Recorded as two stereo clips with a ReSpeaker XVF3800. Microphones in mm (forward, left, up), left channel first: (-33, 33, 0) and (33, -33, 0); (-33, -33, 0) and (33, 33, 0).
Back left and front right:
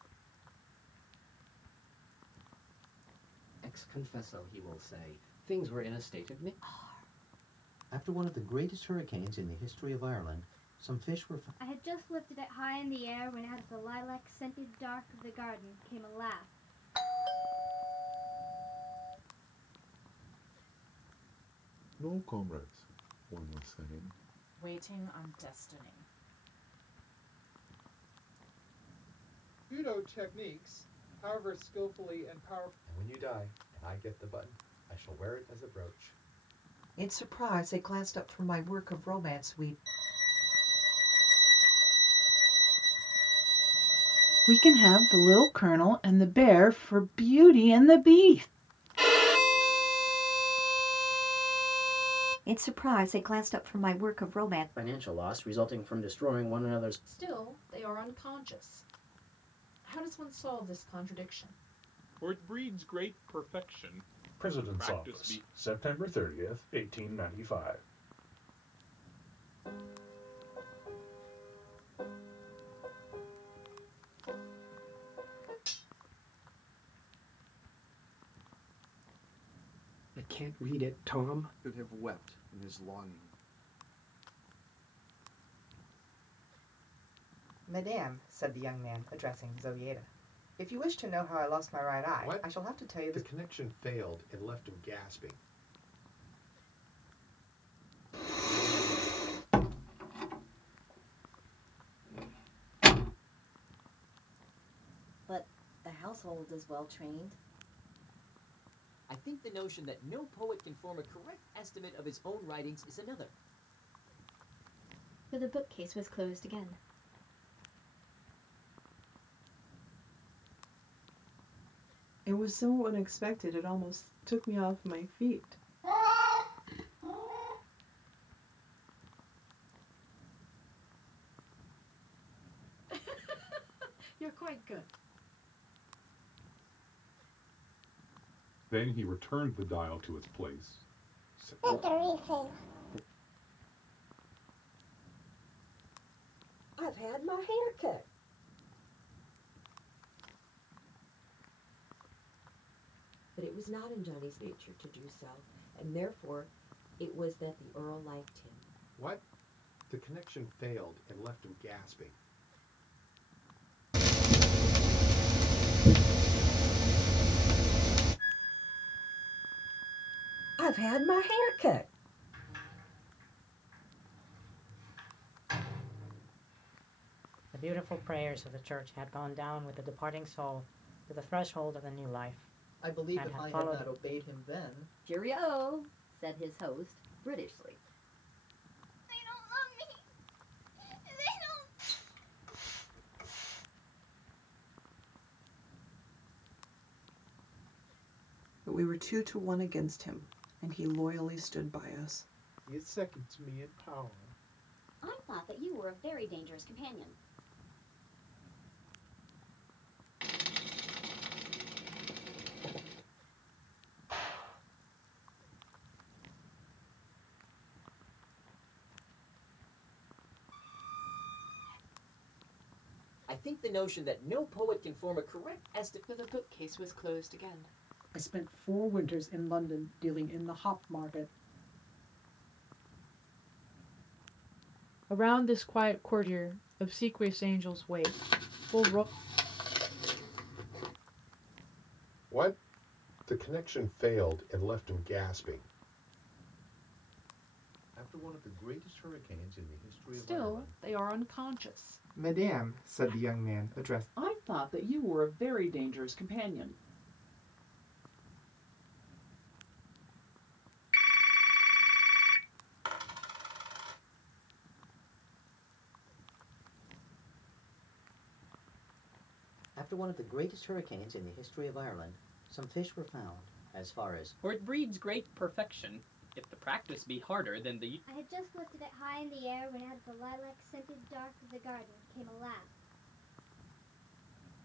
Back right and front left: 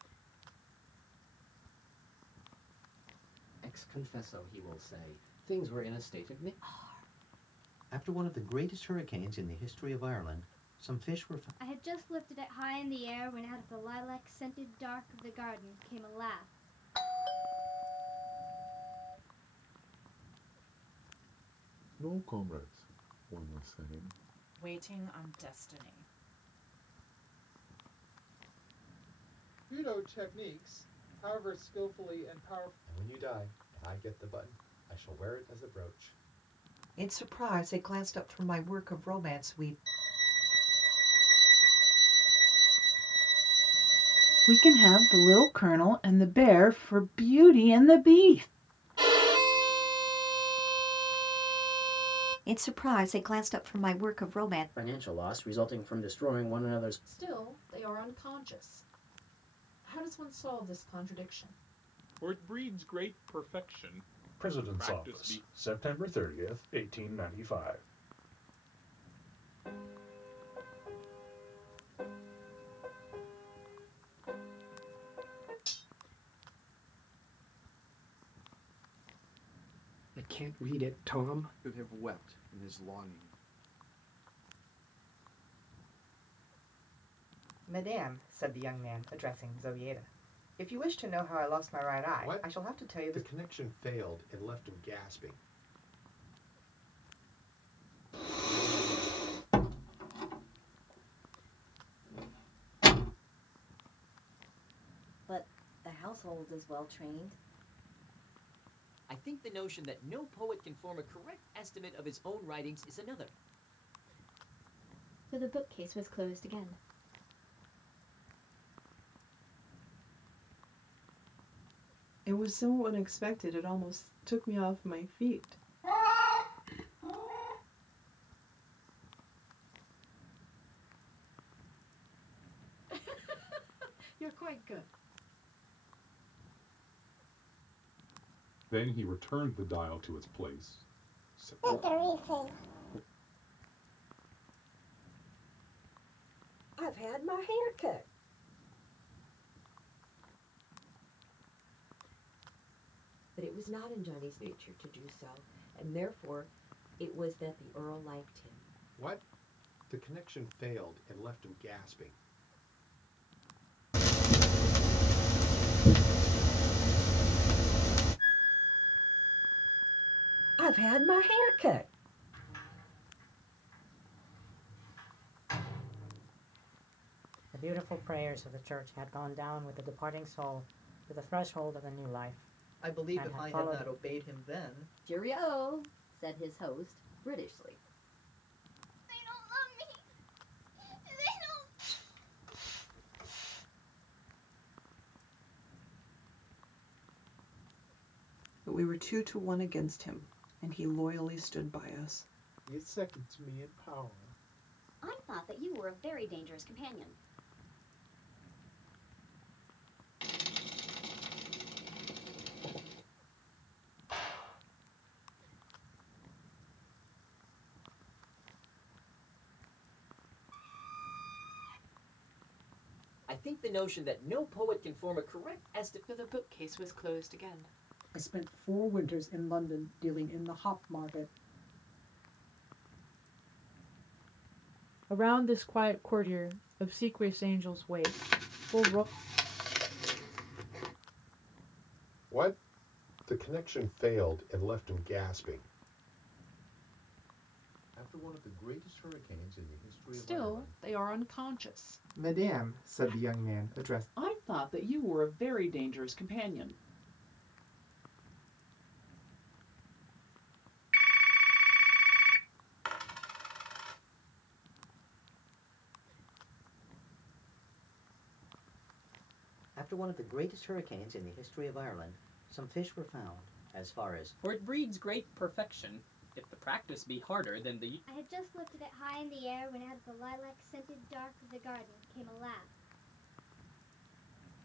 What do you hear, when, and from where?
3.6 s a man speaking: 175° left, 1.7 m; by 6.5 s 105° right, 0.9 m
6.6 s whispering: 95° left, 0.9 m
7.9 s a man speaking: 50° right, 1.2 m
11.6 s a woman speaking: 140° left, 0.6 m
16.9 s a doorbell: 95° right, 1.0 m
22.0 s a man speaking: 70° left, 0.6 m
24.6 s a woman speaking: 135° left, 1.2 m
29.7 s a woman speaking: 175° right, 2 m
32.9 s a man speaking: 165° right, 2.0 m
37.0 s a woman speaking: 135° left, 0.9 m
39.9 s a violin: 90° right, 0.9 m
44.5 s a woman speaking: 160° right, 0.7 m
49.0 s a violin: 40° left, 0.6 m
52.5 s a woman speaking: 45° right, 0.6 m
54.8 s a man speaking: 115° right, 1.2 m
57.1 s a woman speaking: 155° right, 1.7 m
62.2 s a man speaking: 5° left, 0.6 m
64.4 s a man speaking: straight behind, 1.4 m
69.7 s a piano: 140° left, 1.0 m
75.7 s cutlery clinking: 115° right, 0.9 m
80.2 s a man speaking: 10° right, 0.6 m
81.6 s a man speaking: 10° right, 0.6 m
87.7 s a man speaking: 20° right, 1.1 m
92.2 s a man speaking: straight behind, 1.3 m
98.1 s snoring: 170° right, 1.5 m
99.5 s a door slam: 150° right, 1.0 m
105.3 s a woman speaking: 80° right, 1.0 m
109.1 s a man speaking: 135° left, 0.7 m
115.3 s a woman speaking: 20° left, 1.2 m
122.3 s a woman speaking: 20° right, 1.0 m
125.8 s a cat meowing: 70° right, 0.6 m
132.6 s a giggle: 165° right, 1.1 m
138.7 s a man speaking: 160° right, 1.3 m
141.6 s a child speaking: 100° right, 0.6 m
146.8 s a woman speaking: 165° left, 1.5 m
153.4 s a woman speaking: 145° left, 1.1 m
159.0 s a man speaking: 150° left, 0.8 m
163.9 s a thud: 80° right, 1.2 m
168.2 s a flute: 170° right, 1.1 m
170.6 s a woman speaking: 110° left, 0.8 m
172.3 s a sliding door: 85° right, 1.4 m
177.5 s a man speaking: 30° left, 0.6 m
182.8 s a man speaking: 145° left, 1.2 m
185.1 s a woman speaking: 100° right, 0.7 m
189.1 s crying: 90° left, 0.8 m
191.8 s a splash: 170° right, 2 m
198.7 s a woman speaking: 80° right, 0.9 m
202.7 s a man speaking: 120° right, 1.4 m
205.0 s a woman speaking: 140° left, 1.4 m
210.2 s frying: 120° right, 1.2 m
214.1 s a gunshot: 25° right, 1.3 m
220.5 s a squeak: 135° left, 0.8 m
223.3 s a man speaking: 165° left, 1.5 m
226.1 s a woman speaking: 140° left, 1.6 m
228.1 s a woman speaking: 130° right, 1.1 m
235.1 s a woman speaking: 70° left, 0.6 m
238.0 s chewing: 140° left, 0.6 m
242.3 s a man speaking: straight behind, 1.8 m
248.0 s a man speaking: 110° right, 1.5 m
250.1 s a woman speaking: 70° right, 0.6 m
252.2 s a man speaking: 10° left, 1.1 m
254.2 s a woman speaking: 50° right, 1.0 m
260.9 s a phone ringing: 25° right, 1.0 m
262.9 s a dropped coin: 55° right, 0.8 m
269.8 s a man speaking: 165° left, 1.3 m
274.4 s a man speaking: 105° right, 0.7 m
278.1 s a woman speaking: 40° right, 0.8 m